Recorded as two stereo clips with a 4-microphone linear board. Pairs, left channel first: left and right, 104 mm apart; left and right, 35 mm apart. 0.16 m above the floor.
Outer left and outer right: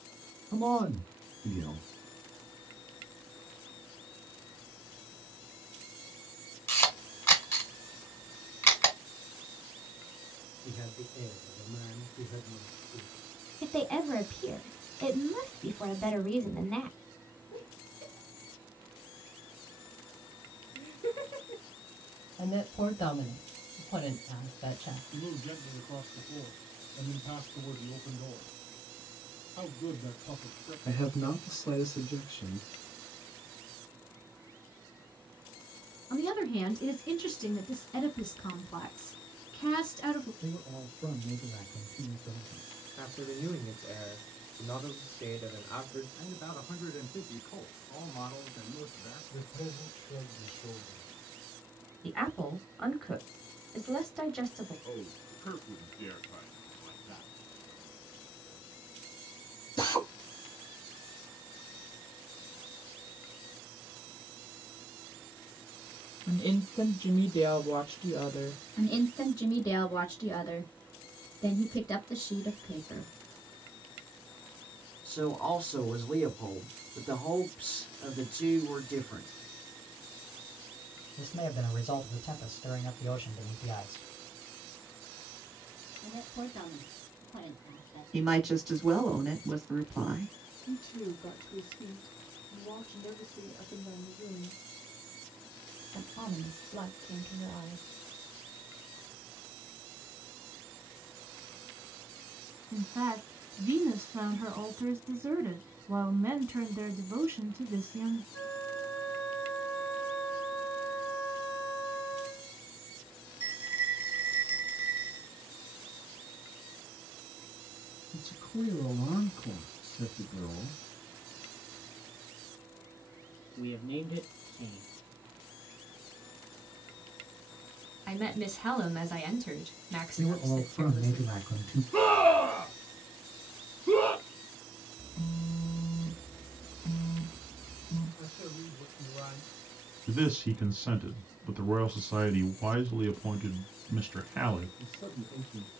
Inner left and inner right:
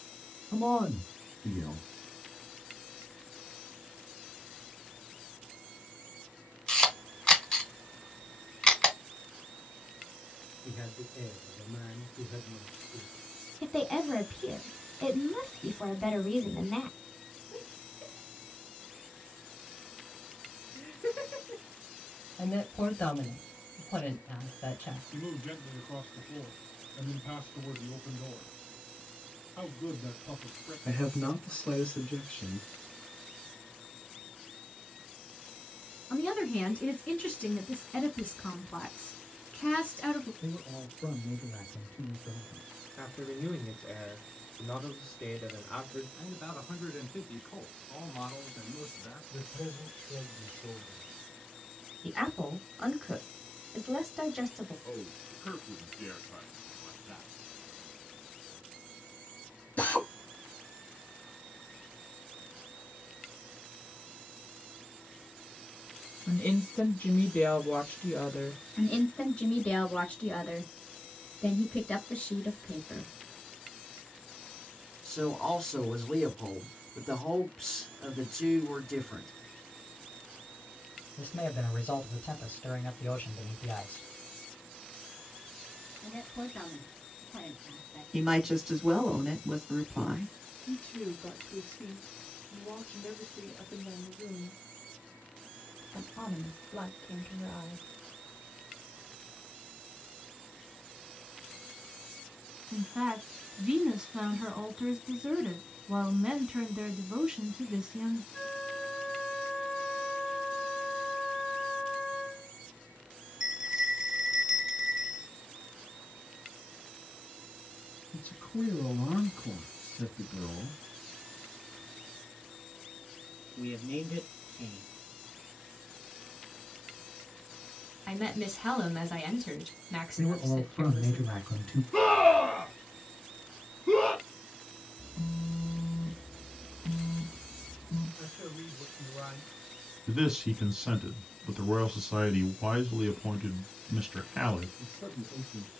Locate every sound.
0.5 s a man speaking: 10° left (ahead or behind), 1.1 m
6.7 s a camera shutter: 25° left (ahead or behind), 1.2 m
10.6 s a man speaking: 50° left (ahead or behind), 2.5 m
13.6 s a woman speaking: 5° left (ahead or behind), 1.2 m
17.5 s laughter: 55° left (ahead or behind), 2.5 m
22.4 s a woman speaking: 65° left (ahead or behind), 3 m
25.1 s a man speaking: 60° left (ahead or behind), 3 m
30.9 s a man speaking: 35° left (ahead or behind), 1.9 m
36.1 s a woman speaking: 45° left (ahead or behind), 2 m
40.4 s a man speaking: 40° left (ahead or behind), 1.6 m
43.0 s a man speaking: 25° left (ahead or behind), 1.0 m
46.2 s a man speaking: 35° left (ahead or behind), 1.3 m
49.3 s a man speaking: 60° left (ahead or behind), 3 m
52.0 s a woman speaking: 5° left (ahead or behind), 1.2 m
54.8 s a man speaking: 40° left (ahead or behind), 1.6 m
59.8 s a drill: 50° left (ahead or behind), 2.5 m
66.3 s a woman speaking: 50° left (ahead or behind), 2 m
68.8 s a woman speaking: 40° left (ahead or behind), 1.7 m
75.0 s a man speaking: 15° left (ahead or behind), 1.1 m
81.2 s a man speaking: 65° left (ahead or behind), 3 m
86.0 s a woman speaking: 60° left (ahead or behind), 3 m
88.1 s a woman speaking: centre (ahead or behind), 1.6 m
90.7 s a woman speaking: 45° left (ahead or behind), 2.5 m
95.9 s a woman speaking: 70° left (ahead or behind), 3 m
102.7 s a woman speaking: 25° right (ahead or behind), 1.2 m
108.3 s a flute: 35° left (ahead or behind), 1.2 m
113.4 s a bell: 15° right (ahead or behind), 0.7 m
118.1 s a man speaking: 60° left (ahead or behind), 3 m
123.6 s a man speaking: 55° left (ahead or behind), 2.5 m
128.1 s a woman speaking: centre (ahead or behind), 1.6 m
130.2 s a man speaking: 25° left (ahead or behind), 1.8 m
131.9 s a scream: 15° left (ahead or behind), 1.5 m
135.0 s a phone buzzing: 10° left (ahead or behind), 0.9 m
138.2 s a man speaking: 65° left (ahead or behind), 3 m
140.1 s a man speaking: 15° right (ahead or behind), 1.2 m
144.8 s a man speaking: 55° left (ahead or behind), 2.5 m